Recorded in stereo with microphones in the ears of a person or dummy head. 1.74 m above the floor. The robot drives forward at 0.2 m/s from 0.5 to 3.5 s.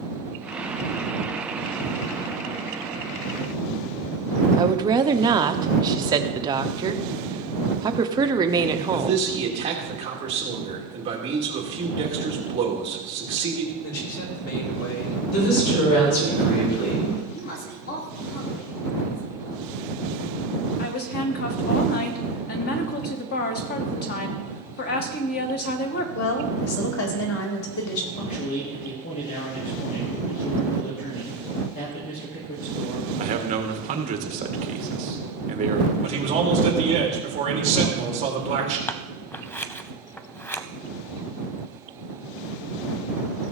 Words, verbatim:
I would rather not, she said to the doctor. I prefer to remain at home. With this, he attacked the copper cylinder, and by means of a few dexterous blows, succeeded. And she sent the maid away. The visitor answered gravely. You must be awfully hungry. I was handcuffed all night and manacled to the bars part of the time for asking the others how they were. Well, his little cousin and I went to the dish. Punctually, at the appointed hour next morning, we will adjourn at Mister Pickard's door. I have known of hundreds of such cases, and they are. But he was almost at the edge before any sentinel saw the black sheep.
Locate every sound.
4.6 s a woman speaking: 20° right (ahead or behind), 0.8 m
8.9 s a man speaking: 30° right (ahead or behind), 2.5 m
13.8 s a man speaking: 80° left, 2.5 m
15.3 s a woman speaking: 85° left, 6 m
17.3 s a woman speaking: 45° left (ahead or behind), 2.5 m
20.8 s a woman speaking: 50° left (ahead or behind), 1.3 m
26.1 s a woman speaking: 75° left (ahead or behind), 2 m
28.1 s a man speaking: 40° left (ahead or behind), 2 m
33.2 s a man speaking: 35° right (ahead or behind), 1.4 m
36.0 s a man speaking: 35° right (ahead or behind), 3 m
38.9 s scissors: 15° left (ahead or behind), 0.6 m